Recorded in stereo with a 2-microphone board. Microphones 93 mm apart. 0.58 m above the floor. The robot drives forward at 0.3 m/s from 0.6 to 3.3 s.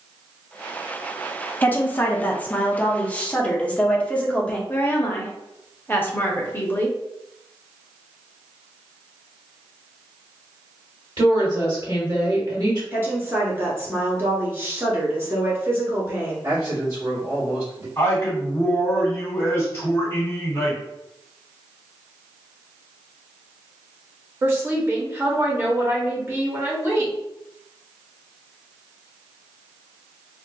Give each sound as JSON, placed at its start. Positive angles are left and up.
{"t": 1.6, "sound": "a woman speaking", "side_deg": 20, "distance_m": 0.6}
{"t": 4.7, "sound": "a woman speaking", "side_deg": 25, "distance_m": 0.6}
{"t": 11.2, "sound": "a woman speaking", "side_deg": -35, "distance_m": 1.7}
{"t": 12.9, "sound": "a woman speaking", "side_deg": -25, "distance_m": 1.4}
{"t": 16.4, "sound": "a man speaking", "side_deg": -35, "distance_m": 1.2}
{"t": 18.0, "sound": "a man speaking", "side_deg": 25, "distance_m": 2.0}
{"t": 24.4, "sound": "a woman speaking", "side_deg": -25, "distance_m": 0.9}